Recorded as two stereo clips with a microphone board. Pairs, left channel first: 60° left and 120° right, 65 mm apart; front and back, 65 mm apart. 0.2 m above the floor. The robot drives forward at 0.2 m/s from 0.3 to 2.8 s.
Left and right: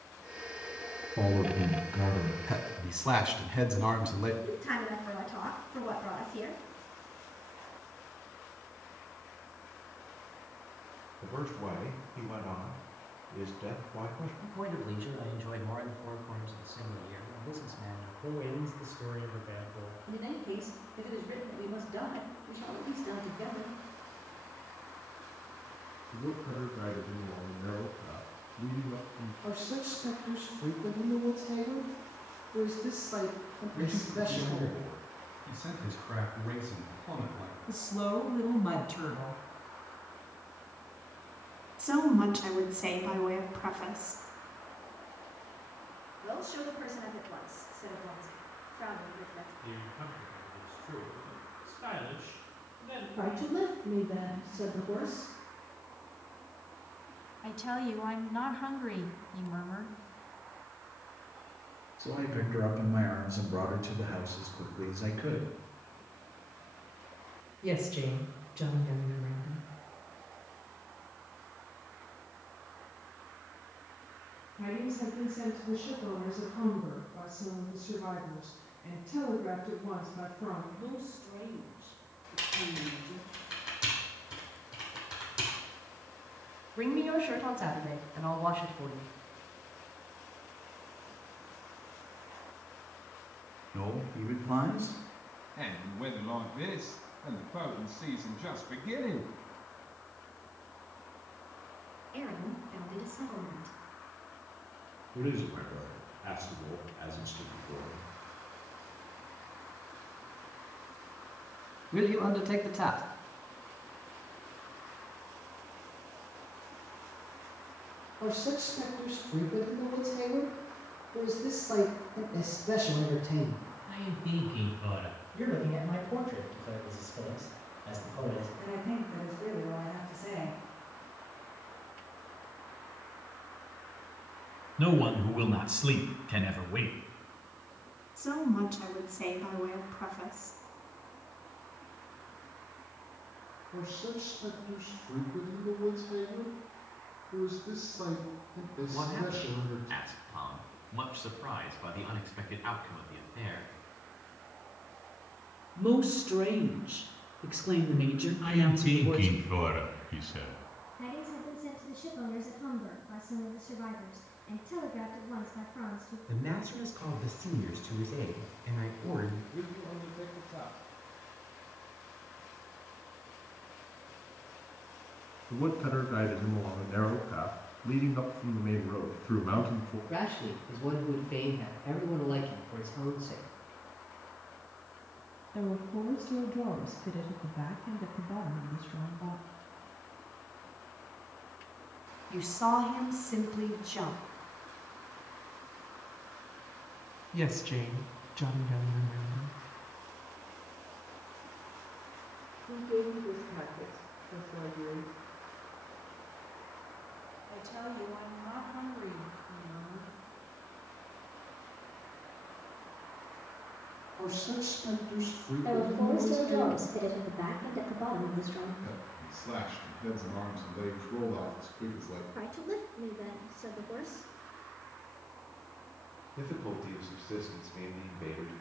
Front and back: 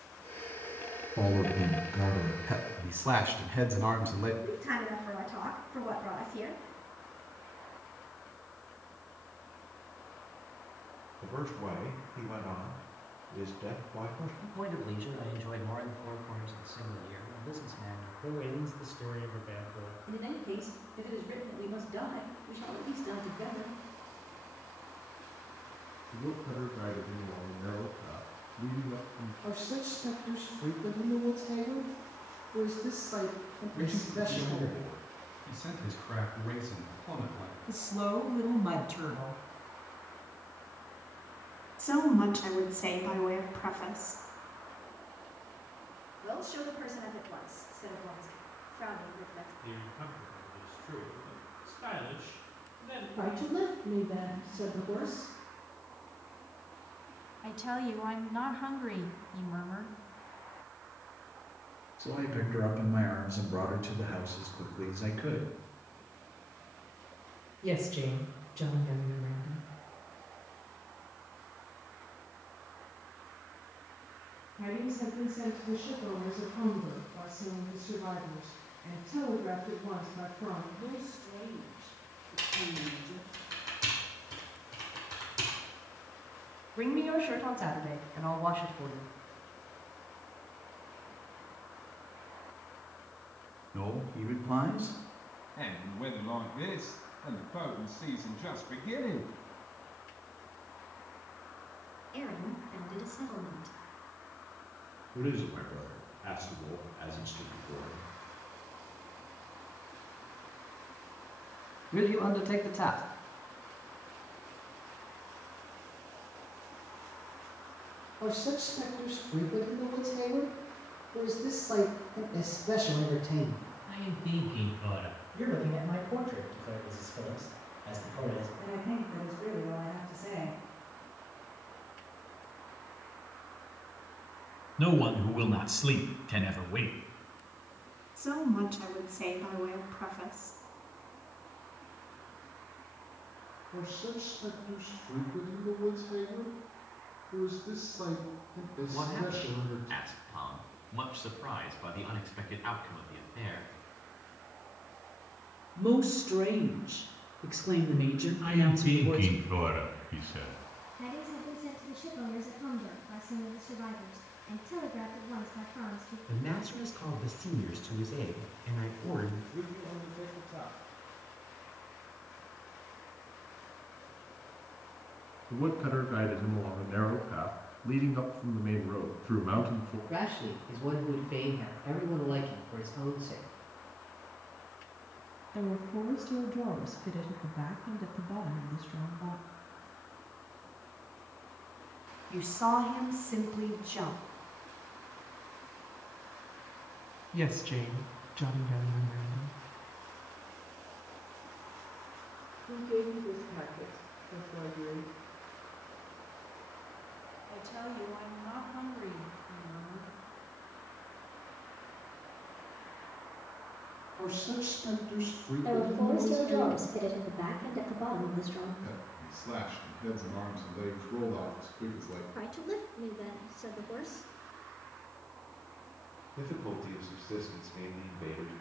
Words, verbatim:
followed him, guard on the pet, and he slashed in heads and arms and legs. Time enough for our talk, for what brought us here. The first way, he went on, is death by question. In point of leisure, I enjoyed more in the four corners of a single year than a businessman. Who ends the story of a bad boy? And in any case, if it is written that we must die, we shall at least die together. The woodcutter guided him along a narrow path, leading up from... Are such specters frequent in the woods, Hayward? Or is this site something special? He sent his craft racing plummet-like. The slow little mud turtle. So much I would say by way of preface. Well, show the person up at once, said Oblonsky, frowning briefly. The comfortable, it is true, but stylish. Then try to lift me then, said the horse. I tell you, I'm not hungry, he murmured. So I picked her up in my arms and brought her to the house as quickly as I could. Yes, Jane, John and Miranda. Tidings had been sent to the shipowners of Hamburg by some of the survivors, and telegraphed at once by Frank. Very strange. Bring me your shirt on Saturday, and I'll wash it for you. No, he replies. And in weather like this, and the boating season just beginning. Aaron founded a settlement. What is it, my brother? Asked the wolf as it stood before him. Will you undertake the task? Are such specters frequent in the woods, Hayward? Or is this site a special entertainment? I am thinking, Cora. You're looking at my portrait, declared Missus Phillips, as the poet. And I think that is really all I have to say. No one who will not sleep can ever wake. So much I would say by way of preface. Are such specters frequent in the woods, Hayward? Or is this site a special entertainment? Asked Tom, much surprised by the unexpected outcome of the affair. Most strange, exclaimed the Major. I am thinking, Cora, he said. Tidings have been sent to the shipowners at Hamburg by some of the survivors, and telegraphed at once by Franz to... The master has called the seniors to his aid, and I ordered... Will you undertake the task? The woodcutter guided him along a narrow path, leading up from the main road, through mountain forest. Rashleigh is one who would fain have everyone like him for his own sake. There were four steel drawers fitted at the back and at the bottom of the strong box. You saw him simply jump. Yes, Jane, jotting down the memorandum. Who gave you this packet, Professor Ivory? I tell you, I'm not hungry, he murmured. Are such specters frequent? There were four steel drawers fitted at the back and at the bottom of the strong. He slashed, and heads and arms and legs rolled off as quick as lightning. Try to lift me then, said the horse. Difficulty of subsistence made the invaders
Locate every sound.
1.2 s a man speaking: 100° right, 1.4 m; by 2.4 s 120° right, 1.4 m
2.5 s a man speaking: 175° left, 1.2 m
4.4 s a woman speaking: 140° left, 3 m
11.2 s a man speaking: 165° left, 4 m
14.4 s a man speaking: 140° right, 1.8 m
18.2 s a man speaking: 100° right, 2 m
20.1 s a man speaking: 155° right, 3 m
26.1 s a man speaking: 130° left, 2.5 m
29.4 s a man speaking: 175° right, 3 m
33.7 s a man speaking: 110° right, 1.8 m
37.7 s a woman speaking: 135° left, 2.5 m
41.8 s a woman speaking: 55° right, 1.8 m
46.2 s a woman speaking: 160° right, 3 m
49.6 s a man speaking: 160° right, 2.5 m
53.2 s a woman speaking: straight behind, 3.5 m
57.4 s a woman speaking: 125° left, 1.0 m
62.0 s a man speaking: 140° right, 3 m
67.6 s a woman speaking: 165° left, 4 m
74.6 s a woman speaking: 140° left, 4 m
80.7 s a woman speaking: 175° right, 4.5 m
82.4 s typing on a keyboard: 165° left, 4 m
86.8 s a woman speaking: 150° right, 1.5 m
93.7 s a man speaking: 135° right, 1.4 m
95.6 s a man speaking: 55° right, 1.2 m
102.1 s a woman speaking: 90° right, 2 m
105.1 s a man speaking: 135° right, 3 m
111.9 s a man speaking: 55° right, 1.5 m
118.2 s a man speaking: 175° left, 4 m
123.9 s a man speaking: 145° right, 1.5 m
125.3 s a man speaking: 155° left, 5 m
128.6 s a woman speaking: 155° left, 3 m
134.8 s a man speaking: 100° right, 1.0 m
138.2 s a woman speaking: 130° left, 2 m
143.7 s a man speaking: 145° right, 2 m
148.9 s a man speaking: 130° right, 1.9 m
155.8 s a woman speaking: 175° right, 1.8 m
158.4 s a man speaking: 150° left, 1.3 m
161.0 s a woman speaking: 120° left, 1.9 m
166.3 s a woman speaking: 95° right, 2 m
169.5 s a man speaking: 130° left, 5 m
175.5 s a man speaking: 135° left, 2.5 m
180.1 s a man speaking: 125° left, 4.5 m
185.5 s a woman speaking: 100° left, 1.4 m
192.3 s a woman speaking: 155° left, 1.9 m
197.3 s a woman speaking: 140° left, 1.4 m
202.7 s a woman speaking: 140° right, 2.5 m
207.5 s a woman speaking: 145° right, 3 m
214.2 s a man speaking: 125° right, 4 m
215.6 s a woman speaking: 155° right, 3.5 m
218.8 s a man speaking: 140° left, 5 m
222.3 s a woman speaking: 100° right, 1.9 m
226.4 s a man speaking: 170° left, 4.5 m